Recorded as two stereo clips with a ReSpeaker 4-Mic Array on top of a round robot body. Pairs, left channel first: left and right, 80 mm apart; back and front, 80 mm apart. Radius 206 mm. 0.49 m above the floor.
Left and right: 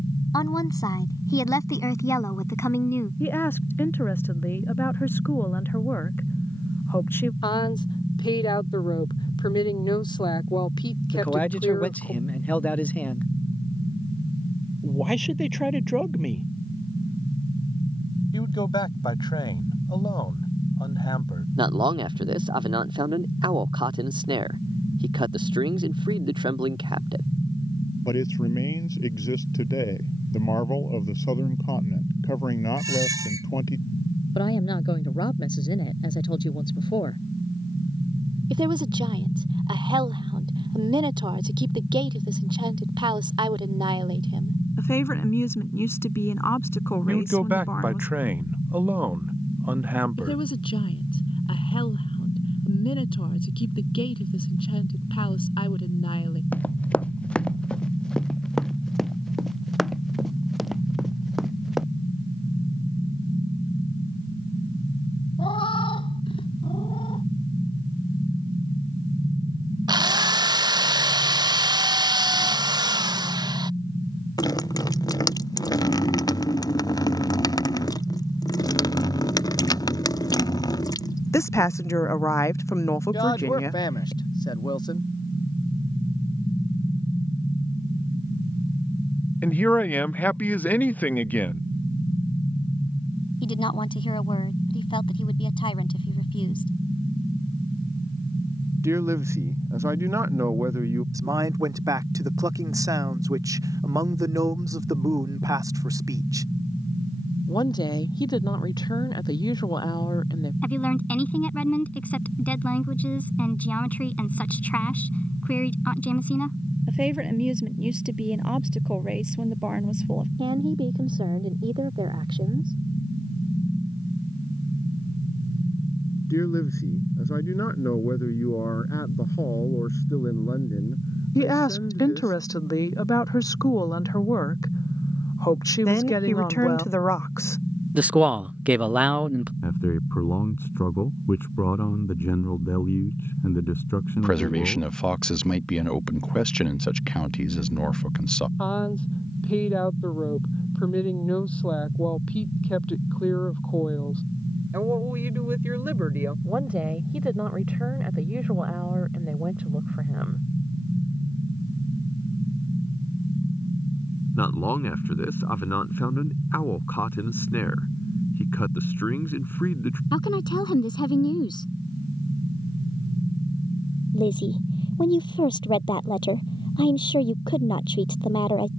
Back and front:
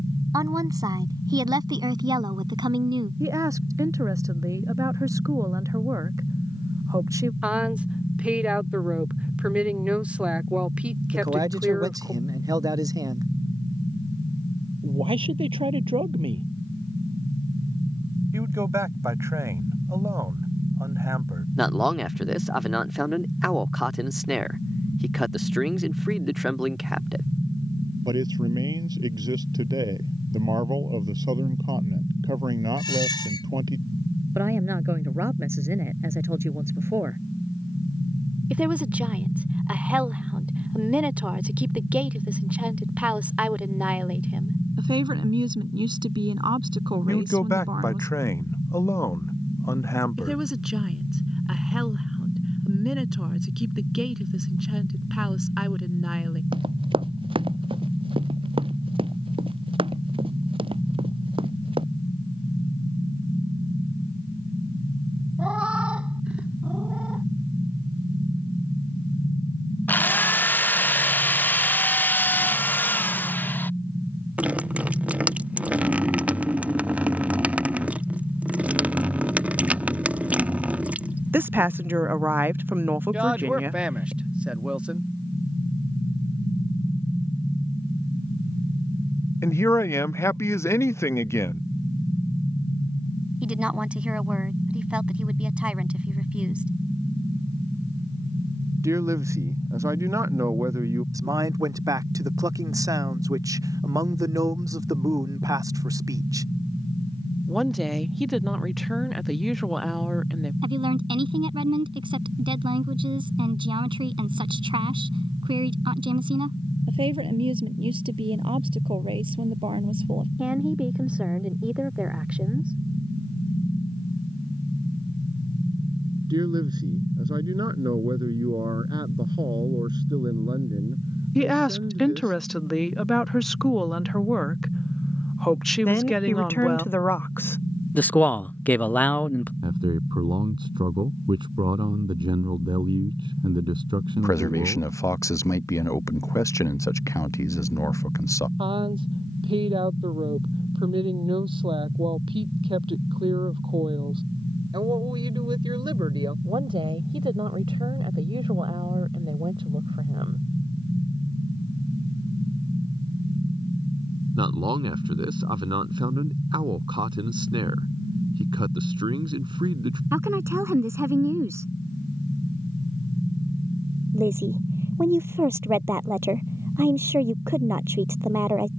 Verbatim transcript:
On one side, he had left the earth yellow with the coming news. He asked interestedly about her school and her work. Hoped she... Hans paid out the rope, permitting no slack, while Pete kept it clear. The coadjutor went to him and held out his hand. Why should they try to drug me? He would go back by train, alone, unhampered. Not long after this, Avenant found an owl caught in a snare. He cut the strings and freed the trembling captive. But its remains exist today, the marvel of the southern continent, covering not less than twenty... But I am not going to rob messes in it, as I told you once before. If there was a giant, a hellhound, a minotaur to keep the gate of this enchanted palace, I would annihilate him. A favorite amusement used to be an obstacle race. He would go back by train, alone, unhampered. If there was a giant, a hellhound, a minotaur to keep the gate of this enchanted palace, I would annihilate. This passenger arrived from Norfolk, God, Virginia. We're famished, said Wilson. And here I am, happy as anything again. He did not want to hear a word, but he felt that he would be a tyrant if he refused. Dear Livesey, as I do not know whether you... His mind went back to the clucking sounds which, among the gnomes of the moon, passed for speech. One day, he did not return at the usual hour, and the... Have you learned anything at Redmond except dead languages and geometry and such trash? Queried Aunt Jamesina. A favorite amusement used to be an obstacle race when the barn was full of... Can he be concerned in either of their actions? Dear Livesey, as I do not know whether you are at the Hall or still in London... He asked interestedly about her school and her work. Hoped she then was getting he returned on well. to the rocks. The squaw gave a loud and... After a prolonged struggle, which brought on the general deluge and the destruction Preservation of, the of foxes might be an open question in such counties as Norfolk and Suffolk. Hans paid out the rope, permitting no slack, while Pete kept it clear of coils. And what will you do with your liberty? One day, he did not return at the usual hour, and they went to look for him. Not long after this, Avenant found an owl caught in a snare. He cut the strings and freed the... How can I tell him this heavy news? Lizzie, when you first read that letter, I am sure you could not treat the matter as...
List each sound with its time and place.
0.3 s a woman speaking: 50° left; by 3.1 s 30° left
3.2 s a woman speaking: 35° left
7.4 s a woman speaking: 75° left
11.1 s a man speaking: 25° left
14.8 s a man speaking: straight ahead
18.3 s a man speaking: 55° left
21.6 s a man speaking: 85° right
28.0 s a man speaking: 40° left
32.8 s a squeak: 140° right
34.4 s a woman speaking: 60° left
38.5 s a woman speaking: 75° right
44.8 s a woman speaking: 30° left
47.1 s a man speaking: 145° right
50.2 s a woman speaking: 85° left
56.5 s running footsteps: 20° left; by 61.8 s 5° right
65.4 s a cat meowing: 80° left
69.9 s a drill: 115° right
74.4 s dripping: 70° left
81.3 s a woman speaking: 55° left
83.1 s a man speaking: 75° left
89.4 s a man speaking: 150° left
93.4 s a woman speaking: 75° left
98.8 s a man speaking: 45° right
101.1 s a man speaking: 45° right
107.5 s a woman speaking: 90° left
110.6 s a woman speaking: 20° left
116.9 s a woman speaking: 10° right
120.4 s a woman speaking: 75° right
126.3 s a man speaking: 35° left
131.3 s a woman speaking: 95° left
135.8 s a woman speaking: 130° left
137.9 s a man speaking: 140° right
139.6 s a man speaking: 25° left
144.2 s a man speaking: 165° left
148.6 s a woman speaking: 15° left
154.7 s a woman speaking: 25° right
156.4 s a woman speaking: 15° right
164.3 s a man speaking: 25° left
170.1 s a woman speaking: 60° left
174.1 s a woman speaking: 60° left